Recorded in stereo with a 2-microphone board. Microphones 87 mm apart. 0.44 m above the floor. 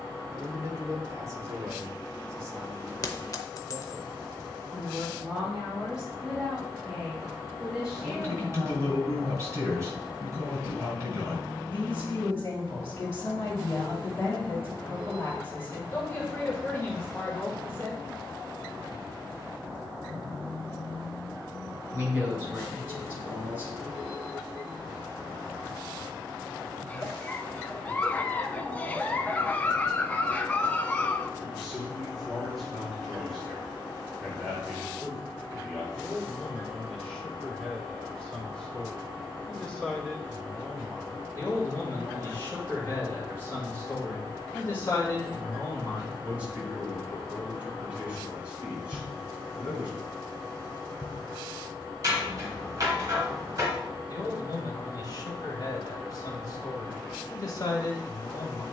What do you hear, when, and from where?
0.3 s a man speaking: 35° right (ahead or behind), 1.0 m
3.0 s a clink: 40° left (ahead or behind), 0.7 m
4.7 s a woman speaking: 15° right (ahead or behind), 2.5 m
8.0 s a man speaking: 35° right (ahead or behind), 3 m
11.7 s a woman speaking: 25° left (ahead or behind), 3.5 m
15.9 s a man speaking: 25° left (ahead or behind), 1.7 m
21.9 s a man speaking: 25° right (ahead or behind), 3.5 m
26.8 s a giggle: 20° left (ahead or behind), 0.5 m
31.4 s a man speaking: centre (ahead or behind), 1.6 m
36.0 s a man speaking: 5° left (ahead or behind), 1.1 m
41.4 s a man speaking: 25° left (ahead or behind), 2 m
46.2 s a man speaking: 15° right (ahead or behind), 3 m
48.9 s a thud: 25° right (ahead or behind), 2 m
52.0 s scissors: 40° right (ahead or behind), 2.5 m
54.1 s a man speaking: 50° left (ahead or behind), 1.8 m